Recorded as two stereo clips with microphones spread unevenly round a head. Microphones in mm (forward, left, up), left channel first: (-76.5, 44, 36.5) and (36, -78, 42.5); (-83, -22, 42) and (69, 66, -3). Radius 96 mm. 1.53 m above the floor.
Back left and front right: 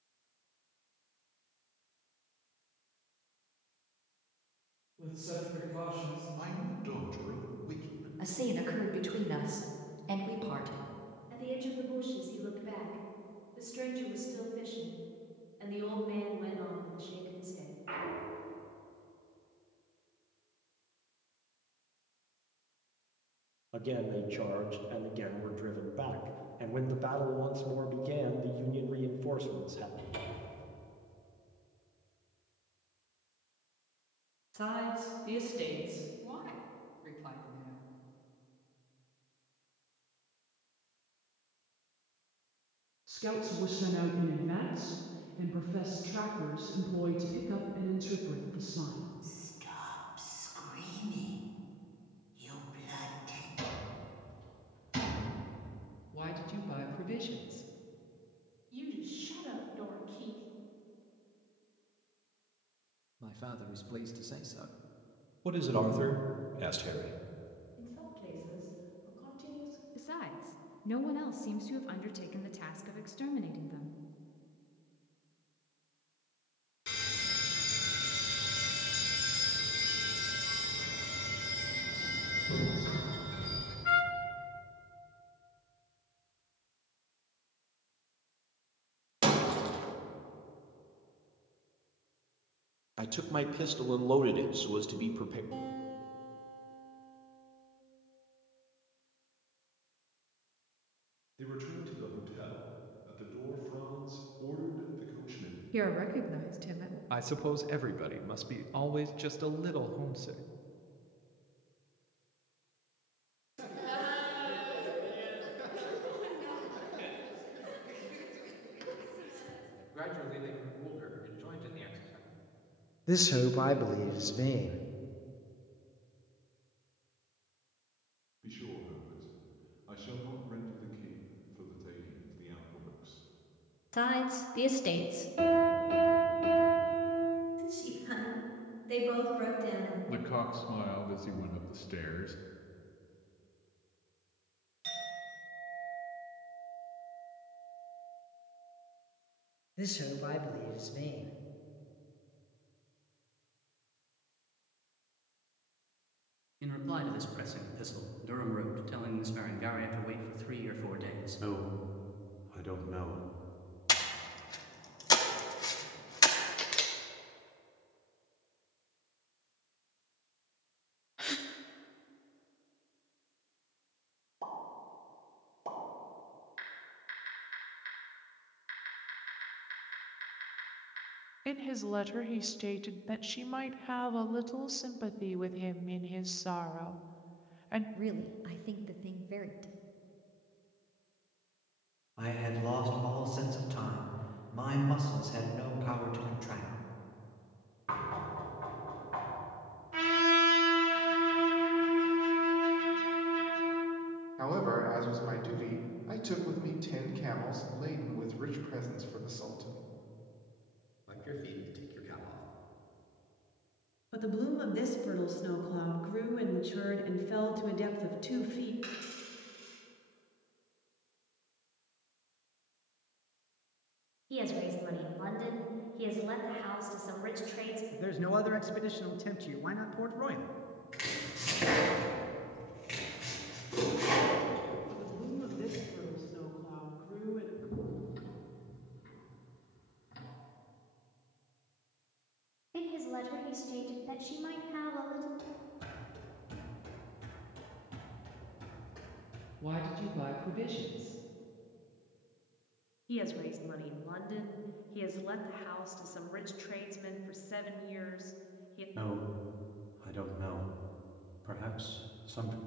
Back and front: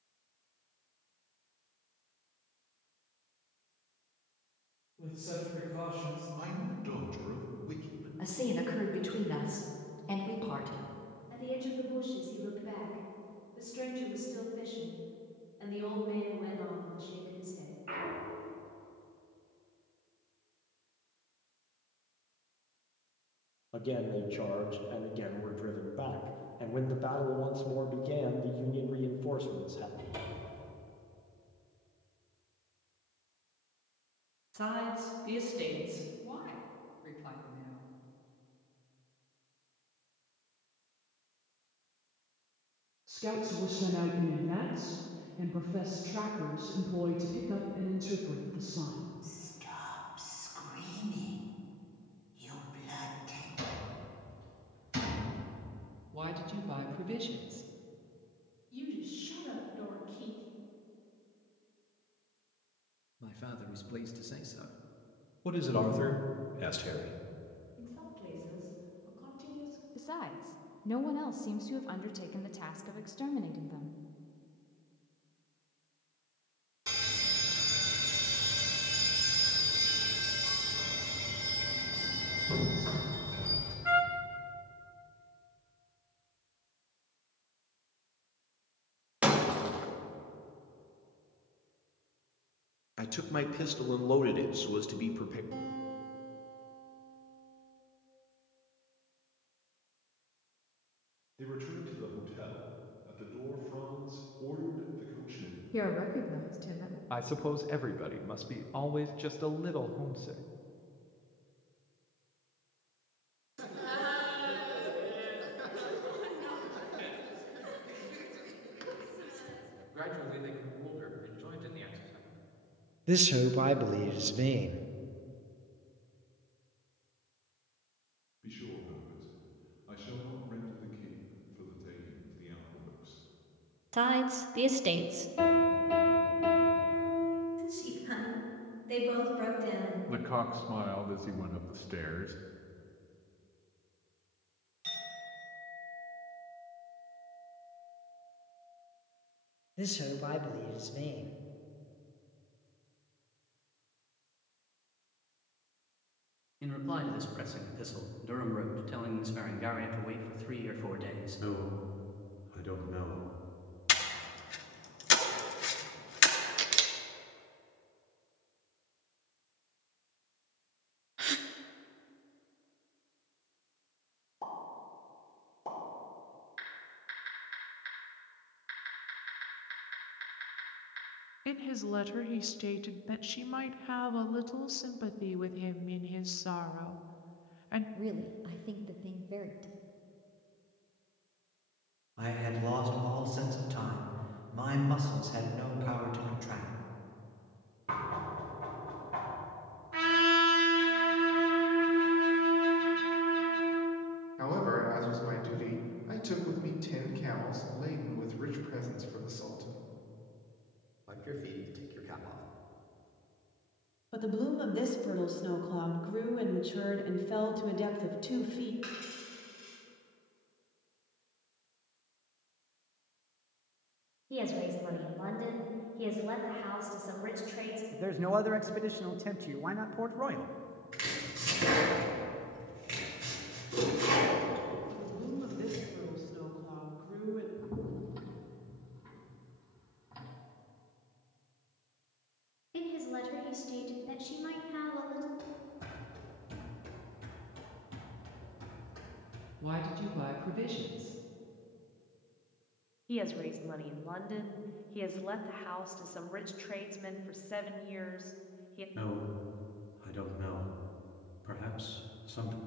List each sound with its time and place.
5.0 s a man speaking: 90° right, 4.5 m
6.4 s a man speaking: 15° right, 2.5 m
8.2 s a woman speaking: 65° right, 1.5 m
11.3 s a woman speaking: 80° right, 4 m
17.9 s a clunk: 15° right, 1.5 m
23.7 s a man speaking: 90° right, 1.2 m
30.0 s a cupboard door: 45° right, 2.0 m
34.5 s a woman speaking: 10° right, 2.0 m
36.2 s a woman speaking: 95° right, 2.5 m
43.1 s a woman speaking: 45° right, 1.0 m
49.2 s whispering: 65° right, 4 m
53.6 s an alarm clock: 10° right, 4.5 m
56.1 s a woman speaking: 90° left, 1.4 m
58.7 s a woman speaking: 100° right, 4 m
63.2 s a man speaking: 115° right, 0.8 m
65.5 s a man speaking: 100° right, 1.1 m
67.8 s a woman speaking: 45° right, 4.5 m
70.0 s a woman speaking: 150° left, 0.7 m
76.9 s a bell: 105° left, 1.8 m
83.8 s a trumpet: 110° left, 0.7 m
89.2 s breaking glass: 70° right, 0.7 m
93.0 s a man speaking: 105° right, 0.8 m
95.5 s a guitar: 10° left, 1.2 m
101.4 s a man speaking: 55° right, 1.4 m
105.7 s a woman speaking: 75° right, 0.7 m
107.1 s a man speaking: 75° right, 0.6 m
113.6 s laughter: straight ahead, 1.0 m
119.9 s a man speaking: 45° left, 2.5 m
123.1 s a man speaking: 65° left, 0.5 m
128.4 s a man speaking: 110° right, 1.9 m
133.9 s a woman speaking: 85° left, 0.6 m
135.4 s a piano: 95° right, 2.5 m
137.6 s a woman speaking: 20° right, 4.5 m
140.1 s a man speaking: 100° left, 0.7 m
144.8 s a clink: 25° right, 4 m
149.8 s a man speaking: 160° left, 1.1 m
156.6 s a man speaking: 70° right, 1.3 m
161.4 s a man speaking: 135° right, 1.2 m
163.9 s breathing: 160° right, 0.8 m
166.6 s a camera shutter: 45° left, 0.6 m
171.2 s a gasp: 45° left, 0.6 m
174.4 s a pop: 80° right, 3.5 m
176.6 s typing on a keyboard: 5° right, 3 m
181.4 s a woman speaking: 140° right, 0.5 m
187.9 s a woman speaking: 25° right, 0.5 m
192.2 s a man speaking: 40° left, 2.5 m
197.9 s knocking: 25° right, 3 m
199.9 s a trumpet: straight ahead, 2 m
204.4 s a man speaking: 110° right, 2 m
211.1 s a man speaking: 105° left, 1.9 m
214.1 s a woman speaking: 145° left, 1.2 m
218.8 s a dropped coin: 60° right, 4.5 m
224.3 s a woman speaking: 45° right, 1.7 m
227.9 s a man speaking: 110° left, 0.7 m
230.9 s chopping: 40° left, 3 m
234.9 s a woman speaking: 50° left, 2.5 m
237.6 s a crack: 105° left, 2 m
242.7 s a woman speaking: 120° right, 1.5 m
245.4 s running footsteps: 60° right, 3.5 m; by 249.5 s 25° left, 4.5 m
249.6 s a woman speaking: 5° left, 0.9 m
253.1 s a woman speaking: 125° left, 1.0 m
258.9 s a man speaking: 110° right, 1.5 m